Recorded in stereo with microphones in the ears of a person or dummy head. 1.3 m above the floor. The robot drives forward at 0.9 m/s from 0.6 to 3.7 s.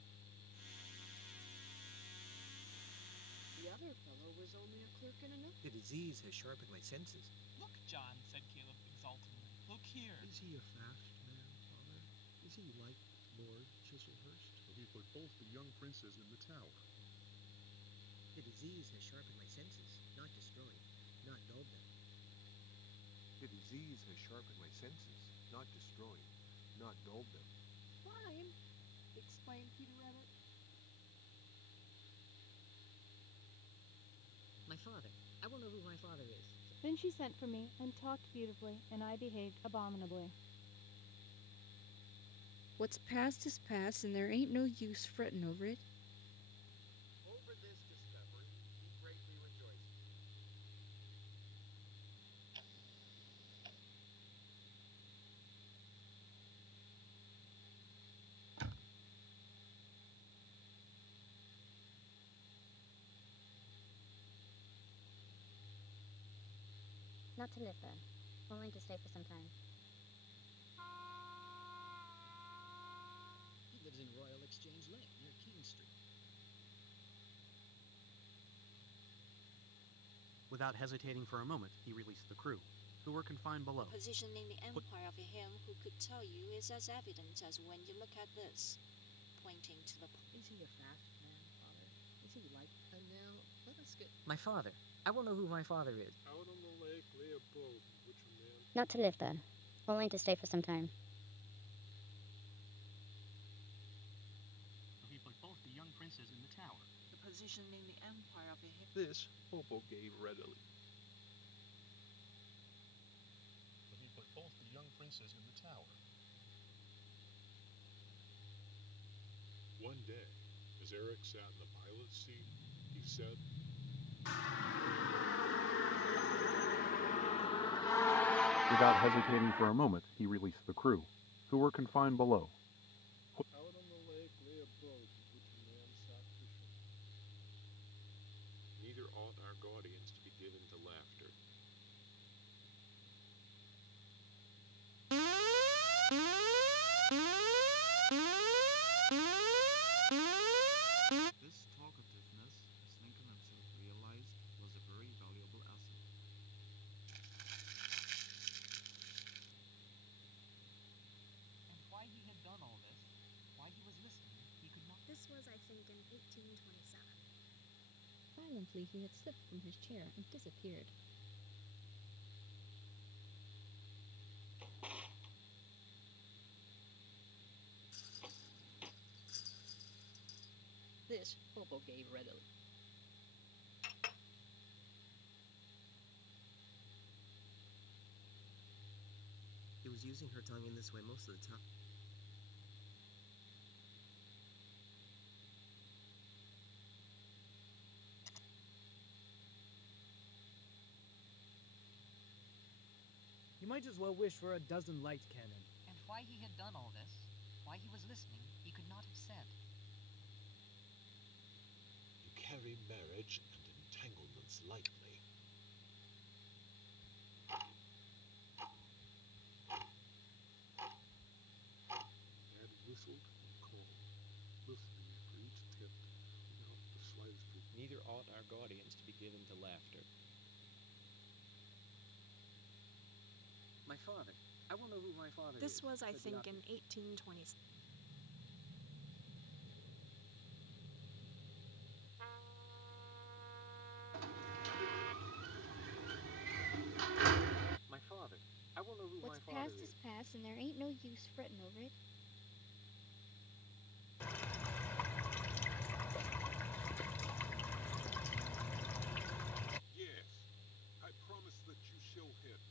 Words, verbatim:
The other fellow was only a clerk in a... The disease has sharpened my senses. Look, John, said Caleb exultingly. Look here. Is he a fast man, Father? Is he like Lord Chislehurst? Well, he put both the young princes in the tower. The disease has sharpened my senses, not destroyed, not dulled them. The disease has sharpened my senses, not destroyed, not dulled them. Fine, exclaimed Peter Rabbit. My father. I will know who my father is. Then she sent for me and talked beautifully, and I behaved abominably. What's past is past, and there ain't no use fretting over it. Over this discovery, he greatly rejoiced. Not to live there, only to stay for some time. He lives in Royal Exchange Lane, near King Street. Without hesitating for a moment, he released the crew, who were confined below. The position in the empire of him who could tell you is as evident as when you look at this, pointing to the... Is he a fast man, Father? Is he like... And now, let us get... My father. I will know who my father is. Out on the lake lay a boat in which a man... Not to live there, only to stay for some time. He put both the young princes in the tower. The position in the empire of him... This Popo gave readily. He put both the young princes in the tower. One day, as Eric sat in the pilot's seat, he said... Without hesitating for a moment, he released the crew, who were confined below. Out on the lake lay a boat in which a man sat fishing. Neither ought our guardians to be given to laughter. This talkativeness, as Lincoln himself realized, was a very valuable asset. And why he had done all this, why he was listening, he could not... This was, I think, in eighteen twenty-seven. Silently he had slipped from his chair and disappeared. This Popo gave readily. He was using her tongue in this way most of the time. You might as well wish for a dozen light cannon. And why he had done all this, why he was listening, he could not have said. You carry marriage and entanglements lightly. Dad whistled and called, listening after each tip without the slightest... Neither ought our guardians to be given to laughter. My father. I will know who my father is. This was, I think, in eighteen twenty-seven. My father. I will know who my father is. What's past is past, and there ain't no use fretting over it. Yes, I promise that you shall hit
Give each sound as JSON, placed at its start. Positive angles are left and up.
{"t": 3.6, "sound": "a woman speaking", "side_deg": -60}
{"t": 5.6, "sound": "a man speaking", "side_deg": -75}
{"t": 7.6, "sound": "a woman speaking", "side_deg": 45}
{"t": 10.2, "sound": "a man speaking", "side_deg": -60}
{"t": 14.7, "sound": "a man speaking", "side_deg": -15}
{"t": 18.4, "sound": "a man speaking", "side_deg": -60}
{"t": 23.4, "sound": "a man speaking", "side_deg": 30}
{"t": 28.1, "sound": "a woman speaking", "side_deg": 60}
{"t": 34.7, "sound": "a man speaking", "side_deg": 45}
{"t": 36.8, "sound": "a woman speaking", "side_deg": 40}
{"t": 42.8, "sound": "a woman speaking", "side_deg": 40}
{"t": 47.2, "sound": "a man speaking", "side_deg": -75}
{"t": 52.5, "sound": "ticking", "side_deg": -25}
{"t": 58.6, "sound": "a door slam", "side_deg": -65}
{"t": 67.4, "sound": "a woman speaking", "side_deg": 20}
{"t": 70.8, "sound": "a trumpet", "side_deg": 0}
{"t": 73.7, "sound": "a man speaking", "side_deg": 35}
{"t": 80.5, "sound": "a man speaking", "side_deg": -80}
{"t": 83.8, "sound": "a woman speaking", "side_deg": 45}
{"t": 90.3, "sound": "a man speaking", "side_deg": -60}
{"t": 92.9, "sound": "a woman speaking", "side_deg": -60}
{"t": 94.3, "sound": "a man speaking", "side_deg": -75}
{"t": 96.2, "sound": "a man speaking", "side_deg": 75}
{"t": 98.8, "sound": "a woman speaking", "side_deg": -10}
{"t": 105.0, "sound": "a man speaking", "side_deg": 15}
{"t": 107.1, "sound": "a woman speaking", "side_deg": -70}
{"t": 109.0, "sound": "a man speaking", "side_deg": 75}
{"t": 113.9, "sound": "a man speaking", "side_deg": -30}
{"t": 119.8, "sound": "a man speaking", "side_deg": -55}
{"t": 122.4, "sound": "breathing", "side_deg": 50}
{"t": 124.2, "sound": "a siren", "side_deg": 70}
{"t": 128.7, "sound": "a man speaking", "side_deg": 35}
{"t": 133.5, "sound": "a man speaking", "side_deg": 55}
{"t": 138.8, "sound": "a man speaking", "side_deg": -80}
{"t": 145.1, "sound": "an alarm", "side_deg": -75}
{"t": 151.4, "sound": "a man speaking", "side_deg": -40}
{"t": 157.1, "sound": "crumpling", "side_deg": -55}
{"t": 161.7, "sound": "a man speaking", "side_deg": -25}
{"t": 165.1, "sound": "a woman speaking", "side_deg": 75}
{"t": 168.4, "sound": "a woman speaking", "side_deg": -45}
{"t": 174.6, "sound": "a drawer", "side_deg": 0}
{"t": 177.9, "sound": "a rattle", "side_deg": 75}
{"t": 181.1, "sound": "a man speaking", "side_deg": -55}
{"t": 183.8, "sound": "a clink", "side_deg": 65}
{"t": 189.8, "sound": "a man speaking", "side_deg": 80}
{"t": 198.3, "sound": "scissors", "side_deg": 25}
{"t": 203.6, "sound": "a man speaking", "side_deg": 60}
{"t": 205.9, "sound": "a man speaking", "side_deg": 5}
{"t": 212.2, "sound": "a man speaking", "side_deg": -40}
{"t": 214.8, "sound": "chewing", "side_deg": 5}
{"t": 217.0, "sound": "ticking", "side_deg": -15}
{"t": 222.5, "sound": "a man speaking", "side_deg": -60}
{"t": 227.7, "sound": "a man speaking", "side_deg": -50}
{"t": 233.9, "sound": "a man speaking", "side_deg": -60}
{"t": 235.6, "sound": "a woman speaking", "side_deg": -75}
{"t": 237.6, "sound": "breathing", "side_deg": -75}
{"t": 242.2, "sound": "a trumpet", "side_deg": -45}
{"t": 244.1, "sound": "a sliding door", "side_deg": -75}
{"t": 247.9, "sound": "a man speaking", "side_deg": 0}
{"t": 249.2, "sound": "a woman speaking", "side_deg": 10}
{"t": 254.2, "sound": "dripping", "side_deg": 25}
{"t": 259.9, "sound": "a man speaking", "side_deg": 60}